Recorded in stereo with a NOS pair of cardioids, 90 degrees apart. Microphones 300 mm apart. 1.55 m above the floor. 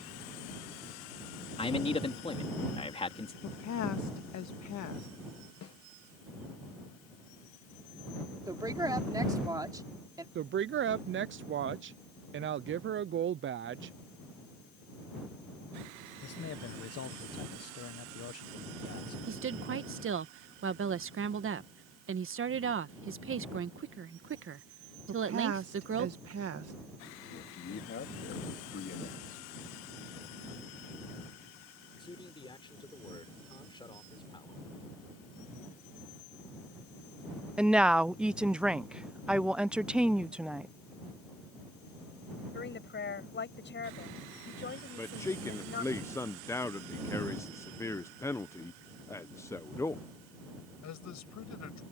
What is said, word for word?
I am in need of employment. I have had cons- The past as past. So bring her up next watch. And- so bring her up next watch, and I'll give her a gold badge. This may have been the result of the tempest stirring up the ocean from the past. He stood quite still while Bella scrambled up, and he started off, his pace growing quicker and quicker, the till at length the girl... Has passed. What do you have there? Three minutes. Suiting the action to the word, Khan shut off his power. And now, eat and drink. I will entertain you tonight. During the prayer, like the cherubim, he joined in. But cheeking a police undoubtedly carries the severest penalty, and so it ought. As this printed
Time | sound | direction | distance
1.6 | a man speaking | 20° left | ?
3.4 | a woman speaking | 65° left | ?
5.6 | a snare drum | 55° left | ?
8.5 | a woman speaking | 15° right | ?
10.3 | a woman speaking | 45° right | ?
16.2 | a man speaking | 55° left | ?
19.3 | a woman speaking | 45° right | ?
25.1 | a woman speaking | 50° right | ?
27.3 | a man speaking | 45° left | ?
32.0 | a man speaking | 15° left | ?
37.6 | a woman speaking | 5° right | ?
42.5 | a woman speaking | 35° left | ?
45.0 | a man speaking | 10° left | ?
50.8 | a man speaking | 70° left | ?